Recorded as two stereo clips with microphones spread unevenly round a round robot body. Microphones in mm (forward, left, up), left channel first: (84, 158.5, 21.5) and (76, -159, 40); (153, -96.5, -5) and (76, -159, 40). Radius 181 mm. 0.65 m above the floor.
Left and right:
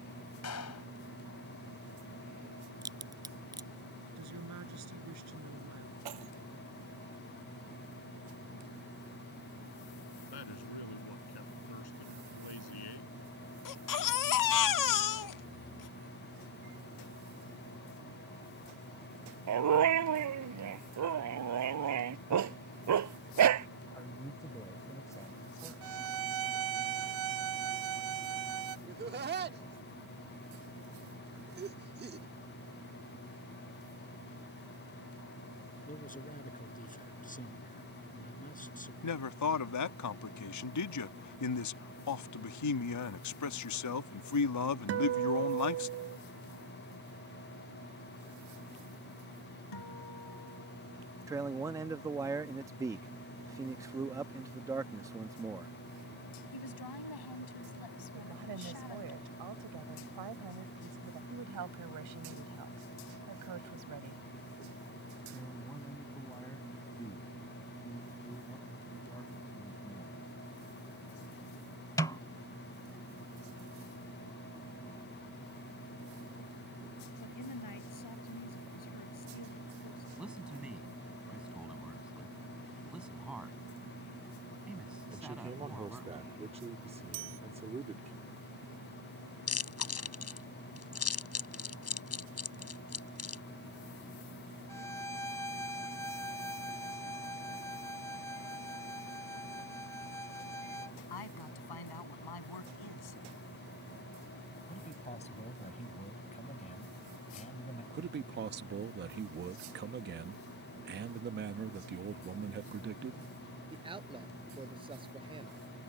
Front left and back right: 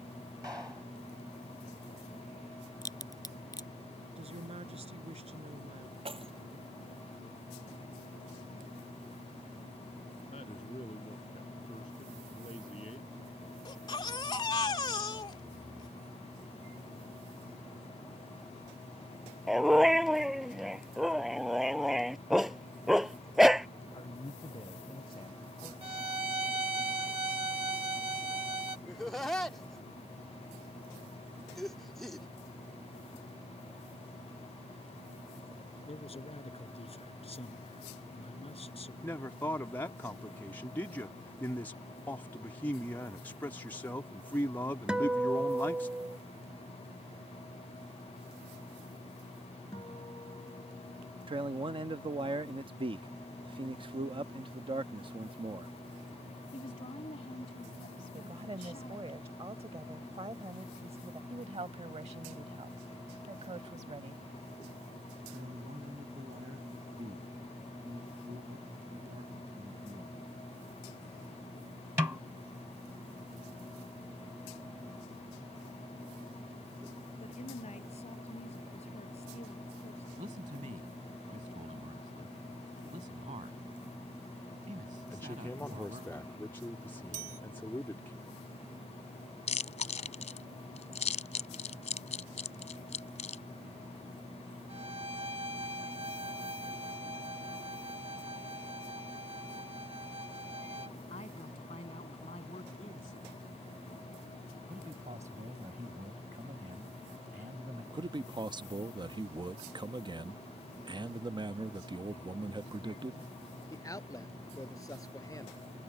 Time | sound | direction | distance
0.4 | a clap | 140° left | ?
2.8 | a crack | 15° right | ?
4.1 | a woman speaking | 140° right | ?
6.0 | keys jangling | 120° right | ?
10.3 | a man speaking | 100° left | ?
13.7 | a baby crying | 80° left | ?
19.5 | a dog barking | 60° right | ?
23.9 | a man speaking | 10° left | ?
25.8 | a violin | 125° right | ?
28.9 | laughter | 35° right | ?
35.9 | a man speaking | 25° left | ?
39.0 | a man speaking | 90° left | ?
44.9 | a guitar | 45° right | ?
49.7 | a guitar | 110° left | ?
51.3 | a man speaking | 165° right | ?
56.5 | a woman speaking | 85° left | ?
58.1 | a woman speaking | 110° right | ?
61.3 | a woman speaking | 135° right | ?
65.3 | a man speaking | 170° left | ?
72.0 | a snare drum | 170° left | ?
77.2 | a woman speaking | 65° left | ?
80.2 | a man speaking | straight behind | ?
85.1 | a man speaking | 20° right | ?
87.1 | a chime | 150° right | ?
89.5 | chewing | 45° left | ?
94.7 | a violin | 170° left | ?
101.1 | a man speaking | 90° left | ?
104.7 | a man speaking | 160° left | ?
107.9 | a man speaking | 90° right | ?
113.7 | a man speaking | 15° right | ?